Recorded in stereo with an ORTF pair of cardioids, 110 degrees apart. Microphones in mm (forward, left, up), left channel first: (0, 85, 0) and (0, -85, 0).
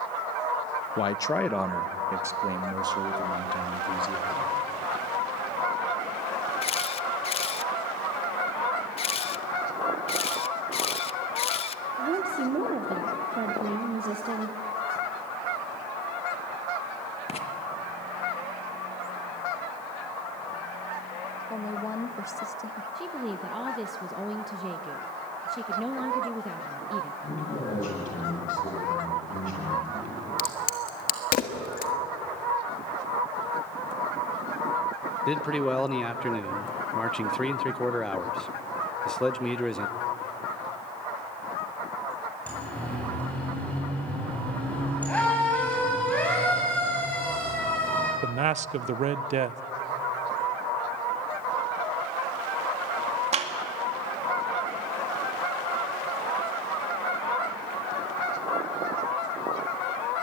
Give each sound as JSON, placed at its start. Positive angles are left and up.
{"t": 1.0, "sound": "a man speaking", "azimuth_deg": 40, "distance_m": 0.6}
{"t": 6.6, "sound": "a camera shutter", "azimuth_deg": 35, "distance_m": 0.7}
{"t": 12.0, "sound": "a woman speaking", "azimuth_deg": -35, "distance_m": 1.3}
{"t": 17.3, "sound": "writing", "azimuth_deg": 35, "distance_m": 1.8}
{"t": 21.5, "sound": "a woman speaking", "azimuth_deg": 20, "distance_m": 0.9}
{"t": 22.9, "sound": "a woman speaking", "azimuth_deg": 0, "distance_m": 1.0}
{"t": 27.2, "sound": "a man speaking", "azimuth_deg": 50, "distance_m": 8.0}
{"t": 30.4, "sound": "a crack", "azimuth_deg": 60, "distance_m": 1.7}
{"t": 35.3, "sound": "a man speaking", "azimuth_deg": 5, "distance_m": 0.8}
{"t": 42.5, "sound": "a siren", "azimuth_deg": 10, "distance_m": 8.5}
{"t": 48.2, "sound": "a man speaking", "azimuth_deg": -45, "distance_m": 0.6}
{"t": 53.3, "sound": "a clap", "azimuth_deg": -40, "distance_m": 2.5}